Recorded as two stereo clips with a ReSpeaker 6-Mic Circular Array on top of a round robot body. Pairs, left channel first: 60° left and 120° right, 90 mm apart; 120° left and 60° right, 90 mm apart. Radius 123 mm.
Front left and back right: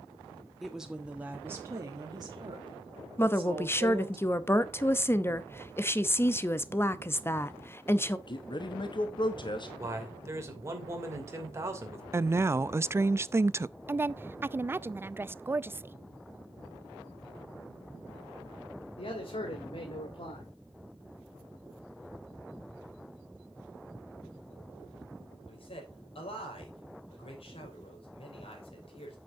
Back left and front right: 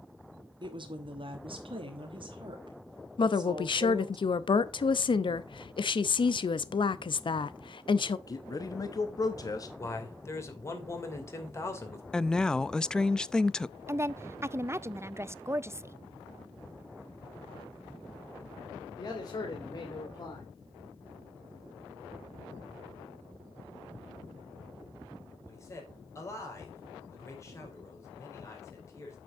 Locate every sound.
0.6 s a woman speaking: 30° right, 1.4 m; by 4.2 s 110° right, 2.5 m
3.2 s a woman speaking: 120° left, 0.7 m
8.3 s a man speaking: 80° left, 1.1 m
9.8 s a man speaking: straight behind, 2.5 m
12.1 s a woman speaking: 160° right, 0.5 m
13.9 s a woman speaking: 80° right, 0.5 m
19.0 s a man speaking: 75° left, 2.5 m
25.5 s a man speaking: 65° left, 4.5 m